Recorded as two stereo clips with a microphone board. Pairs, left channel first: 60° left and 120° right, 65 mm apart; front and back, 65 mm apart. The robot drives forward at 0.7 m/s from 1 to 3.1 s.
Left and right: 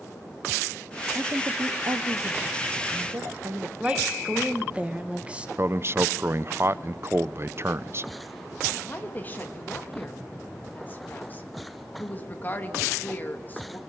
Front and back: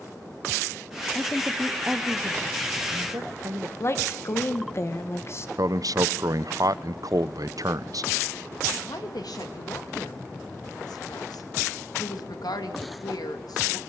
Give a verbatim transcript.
I think of you every day. I get up from the bright green there, like... Felt himself growing hot and cold by turns. Why did they shut you up here? He was regarding the clear,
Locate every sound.
1.1 s a woman speaking: 70° right, 0.8 m; by 3.7 s 150° right, 1.3 m
3.8 s a woman speaking: 50° right, 1.6 m
5.6 s a man speaking: 165° right, 0.6 m
8.8 s a woman speaking: straight ahead, 2.5 m